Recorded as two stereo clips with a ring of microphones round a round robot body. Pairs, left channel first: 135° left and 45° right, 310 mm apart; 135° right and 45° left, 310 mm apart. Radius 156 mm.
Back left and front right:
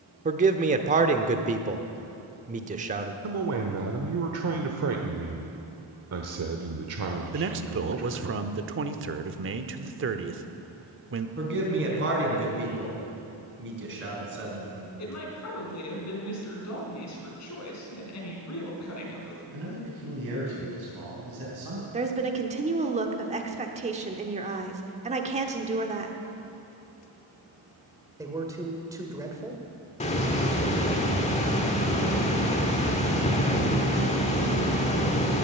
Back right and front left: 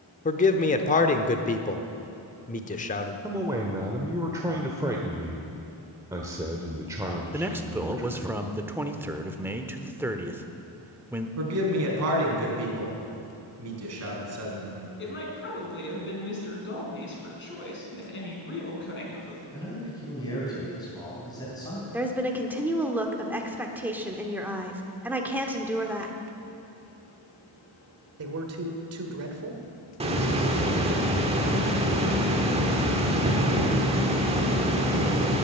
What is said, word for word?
Forgive me at parting, good people, Mitya shouted. Come away, madam, you are trying to frighten me, I said in the The child's next bill was tone. from the twenty-third of May to the thirtieth, when Forgive me at parting, good people, Mitya shouted suddenly. There's been a continual look of expectation in your eyes, and I can't endure that. They were too too dreadful?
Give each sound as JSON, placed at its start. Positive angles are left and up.
{"t": 0.2, "sound": "a man speaking", "azimuth_deg": -90, "distance_m": 0.9}
{"t": 3.2, "sound": "a man speaking", "azimuth_deg": -30, "distance_m": 1.1}
{"t": 7.3, "sound": "a man speaking", "azimuth_deg": -35, "distance_m": 0.9}
{"t": 11.4, "sound": "a man speaking", "azimuth_deg": 5, "distance_m": 4.0}
{"t": 15.0, "sound": "a woman speaking", "azimuth_deg": 170, "distance_m": 4.0}
{"t": 19.5, "sound": "a man speaking", "azimuth_deg": -60, "distance_m": 4.0}
{"t": 21.9, "sound": "a woman speaking", "azimuth_deg": -30, "distance_m": 1.1}
{"t": 28.2, "sound": "a man speaking", "azimuth_deg": 30, "distance_m": 1.8}
{"t": 30.0, "sound": "a hiss", "azimuth_deg": 95, "distance_m": 1.5}